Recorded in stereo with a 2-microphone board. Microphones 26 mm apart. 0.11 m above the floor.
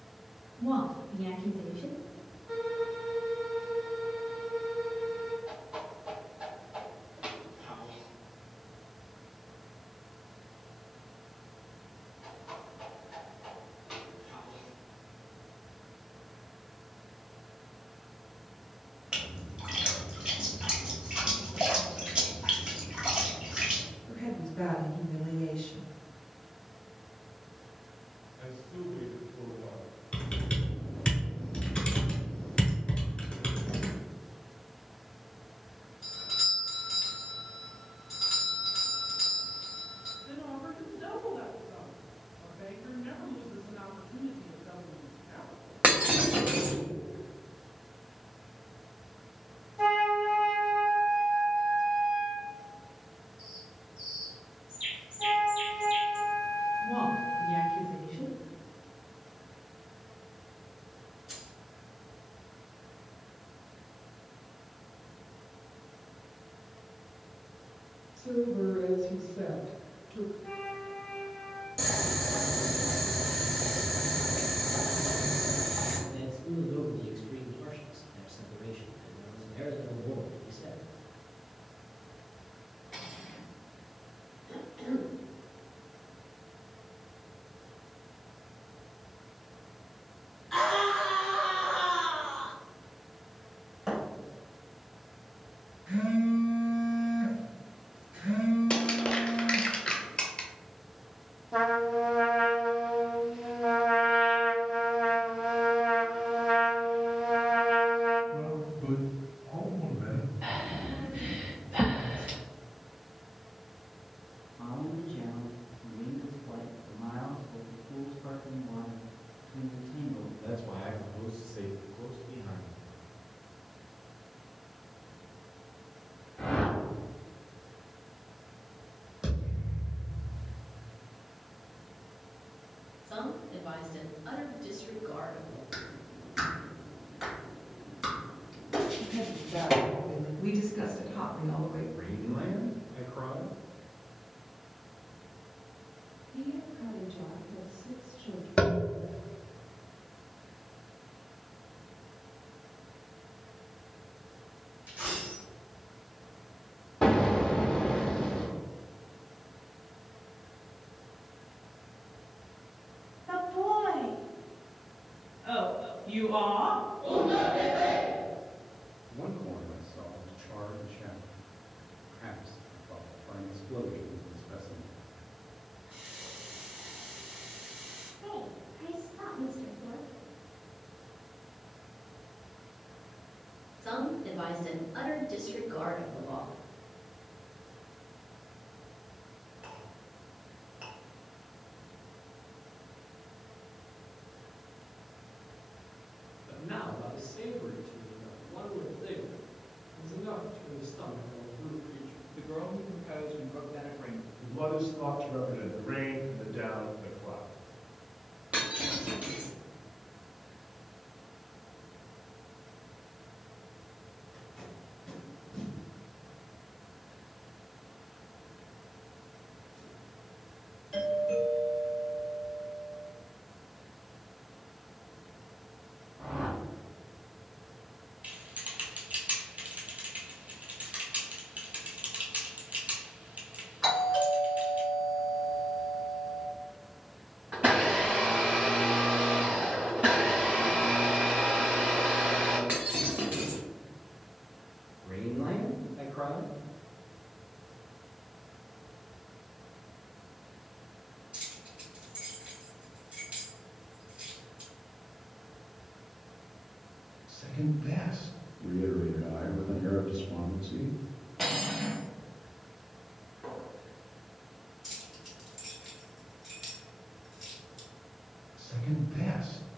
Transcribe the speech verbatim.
What? The accusation? Her head was bowed in humiliation. I still waited for a while. An offer to double that sum. A banker never loses an opportunity of doubling his capital. What? The accusation? Silver, as he said, took I had smoothed over the extreme harshness of their separation, and there was there no more to be said. Following the challenge, he winged his flight for miles over the cool, sparkling water between the tangled. That's why I propose to stay close behind. Some advised an utter disregard of local. Her head was bowed in humiliation. We discussed it hotly all the way. Were you glad? I cried. He and Kalijar had six children. The boy! Oh, you are? One corner I saw was charred and shattered. Perhaps, I thought, by an explosion in the specimen pen. Hey, pray stop, Mister Thorpe. Some advised an utter disregard of the law. But now that savory treat that one would think was enough to turn the stomach of a brute creature. The girl who composed and broke Bennett Ring was what is thought to represent the rain and the down and the cloud. Rainland? I cried. Second best, reiterated I with an air of despondency. Second best.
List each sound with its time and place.
0.6 s a woman speaking: 15° right (ahead or behind), 1.6 m
2.5 s a violin: 20° right (ahead or behind), 1.9 m
5.5 s a whoosh: 35° right (ahead or behind), 0.7 m
12.2 s a whoosh: 5° right (ahead or behind), 1.7 m
19.1 s a splash: 35° right (ahead or behind), 1.1 m
24.1 s a woman speaking: 25° left (ahead or behind), 1.3 m
28.4 s a man speaking: 55° right (ahead or behind), 2.0 m
30.1 s typing on a keyboard: 35° left (ahead or behind), 1.0 m
36.0 s a doorbell: 15° right (ahead or behind), 1.9 m
40.3 s a woman speaking: 15° left (ahead or behind), 1.1 m
45.8 s breaking glass: 70° right (ahead or behind), 1.3 m
49.8 s a flute: 30° right (ahead or behind), 1.0 m
53.4 s a bird: 40° right (ahead or behind), 1.1 m
55.2 s a flute: 50° right (ahead or behind), 1.7 m
56.8 s a woman speaking: centre (ahead or behind), 1.3 m
61.3 s keys jangling: 10° right (ahead or behind), 1.0 m
68.2 s a woman speaking: 20° right (ahead or behind), 1.9 m
70.4 s a flute: 40° left (ahead or behind), 0.6 m
71.8 s boiling: 5° left (ahead or behind), 0.9 m
76.1 s a man speaking: 20° right (ahead or behind), 1.2 m
82.9 s cutlery clinking: centre (ahead or behind), 1.2 m
84.5 s a cough: 25° right (ahead or behind), 1.6 m
90.5 s a scream: 5° left (ahead or behind), 1.2 m
93.9 s a thud: 15° right (ahead or behind), 1.1 m
95.9 s a phone buzzing: 50° right (ahead or behind), 1.1 m
98.7 s crushing: 35° left (ahead or behind), 0.6 m
101.5 s a trumpet: 20° right (ahead or behind), 0.7 m
108.3 s a man speaking: 10° left (ahead or behind), 1.5 m
110.4 s breathing: 65° right (ahead or behind), 1.3 m
114.6 s a man speaking: 25° left (ahead or behind), 1.3 m
120.4 s a man speaking: 25° right (ahead or behind), 1.4 m
126.4 s a whoosh: 30° left (ahead or behind), 0.9 m
129.2 s a thud: 20° right (ahead or behind), 1.1 m
133.1 s a woman speaking: 20° right (ahead or behind), 1.2 m
135.7 s a clap: 15° right (ahead or behind), 1.8 m
139.0 s a woman speaking: 15° right (ahead or behind), 1.5 m
140.4 s a woman speaking: 10° right (ahead or behind), 1.7 m
141.9 s a man speaking: 30° right (ahead or behind), 1.6 m
146.3 s a woman speaking: 35° right (ahead or behind), 1.8 m
148.6 s tapping: 40° left (ahead or behind), 0.5 m
154.9 s a dropped coin: 75° right (ahead or behind), 2.0 m
157.0 s an explosion: 25° left (ahead or behind), 0.7 m
163.3 s laughter: 30° right (ahead or behind), 2.0 m
167.0 s a shout: 45° right (ahead or behind), 1.4 m
169.1 s a man speaking: 15° right (ahead or behind), 1.2 m
175.9 s a running tap: 60° right (ahead or behind), 1.8 m
178.2 s a woman speaking: 20° right (ahead or behind), 1.1 m
183.8 s a woman speaking: 5° left (ahead or behind), 1.1 m
189.6 s a clink: 45° right (ahead or behind), 1.0 m
196.5 s a man speaking: 20° left (ahead or behind), 1.8 m
202.3 s a woman speaking: 45° right (ahead or behind), 1.7 m
204.4 s a man speaking: 35° right (ahead or behind), 1.3 m
208.5 s breaking glass: 60° right (ahead or behind), 1.4 m
214.3 s tape being pulled: 10° left (ahead or behind), 1.0 m
220.9 s a doorbell: 15° right (ahead or behind), 1.9 m
226.2 s a whoosh: 45° right (ahead or behind), 0.9 m
228.2 s typing on a keyboard: 65° right (ahead or behind), 0.7 m
233.8 s a doorbell: 5° right (ahead or behind), 1.6 m
237.5 s a blender: 60° right (ahead or behind), 1.7 m
242.7 s breaking glass: 80° right, 1.2 m
245.0 s a man speaking: 50° right (ahead or behind), 2.0 m
251.3 s keys jangling: 50° right (ahead or behind), 1.9 m
257.3 s a man speaking: 20° right (ahead or behind), 1.8 m
261.4 s cutlery clinking: centre (ahead or behind), 1.3 m
263.4 s a clink: centre (ahead or behind), 0.8 m
264.8 s keys jangling: 5° right (ahead or behind), 1.3 m
268.6 s a man speaking: 25° right (ahead or behind), 1.3 m